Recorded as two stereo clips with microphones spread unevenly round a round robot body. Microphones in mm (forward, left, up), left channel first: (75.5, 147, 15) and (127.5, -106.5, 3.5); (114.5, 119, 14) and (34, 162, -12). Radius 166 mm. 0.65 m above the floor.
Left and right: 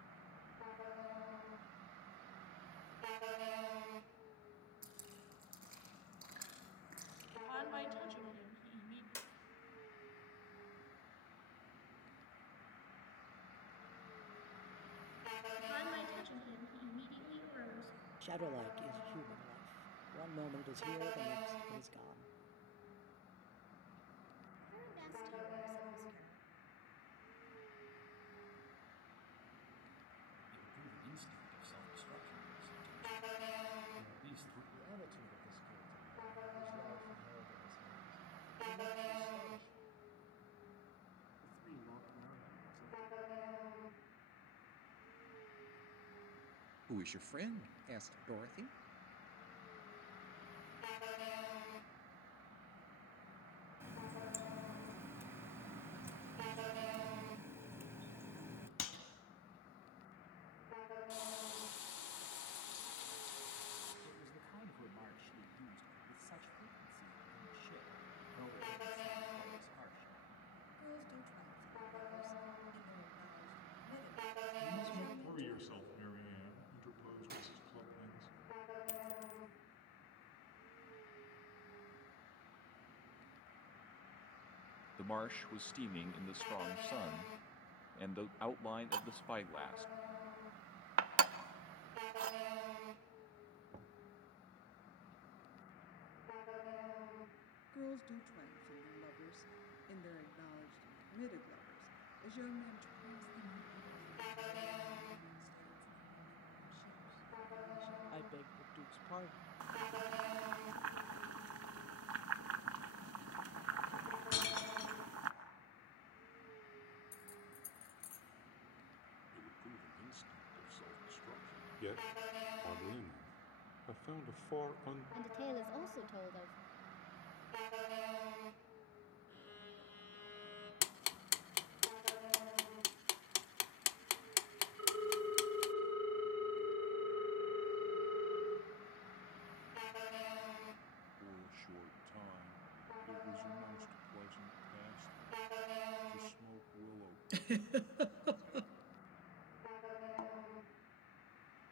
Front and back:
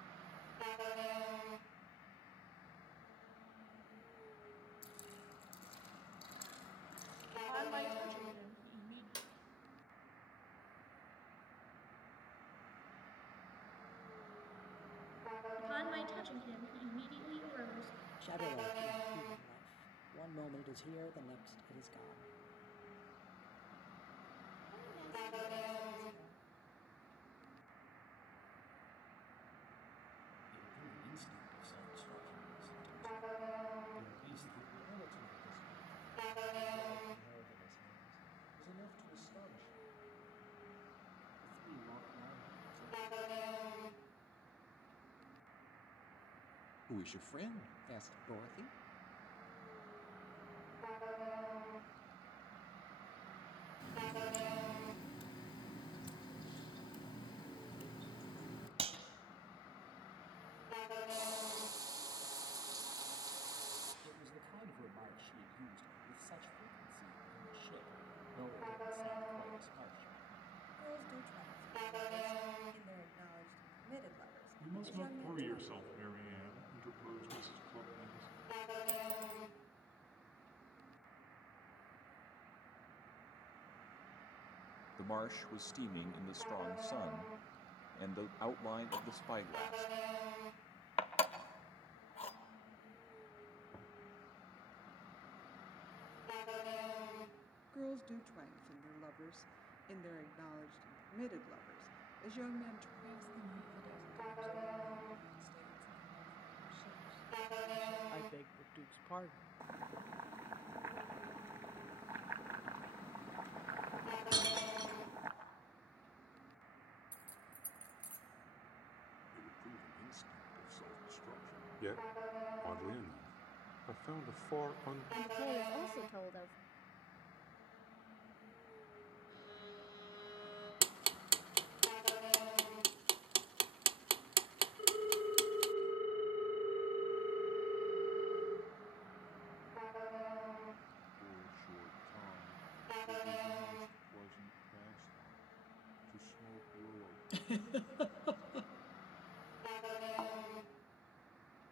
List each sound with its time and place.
4.8 s dripping: 20° right, 9 m
7.4 s a woman speaking: 95° left, 4.5 m
9.2 s a clap: 20° left, 1.9 m
15.6 s a woman speaking: 60° left, 8 m
18.2 s a man speaking: 20° right, 0.8 m
24.6 s a woman speaking: 35° right, 4 m
30.5 s a man speaking: 10° right, 6 m
34.7 s a man speaking: 5° right, 2.5 m
41.4 s a man speaking: 150° left, 4 m
46.9 s a man speaking: 45° right, 0.8 m
53.8 s a running tap: 5° left, 3 m
58.8 s a clap: 155° left, 2.5 m
61.1 s frying: 100° left, 6.5 m
64.0 s a man speaking: 120° left, 4.5 m
70.8 s a woman speaking: 85° left, 3.5 m
74.6 s a man speaking: 80° left, 6 m
77.3 s a gunshot: 30° right, 1.4 m
78.9 s a dropped coin: 145° left, 0.7 m
85.0 s a man speaking: 15° left, 0.8 m
88.9 s cutlery clinking: 40° right, 1.0 m
93.7 s knocking: 110° right, 0.6 m
97.7 s a woman speaking: 65° left, 1.2 m
103.0 s a woman speaking: 155° left, 3 m
108.1 s a woman speaking: 65° left, 0.5 m
109.6 s boiling: 125° right, 1.3 m
114.3 s breaking glass: 110° left, 2.5 m
117.1 s keys jangling: 75° left, 7.5 m
119.3 s a man speaking: 35° left, 1.7 m
121.8 s a man speaking: 35° left, 1.6 m
125.1 s a woman speaking: 50° left, 0.6 m
129.3 s a violin: 20° left, 6 m
130.8 s ticking: 120° left, 0.6 m
134.8 s a ringtone: 60° right, 4.5 m
141.2 s a man speaking: 100° right, 0.6 m
147.3 s a giggle: 45° right, 0.8 m
150.2 s a thud: 45° left, 2.5 m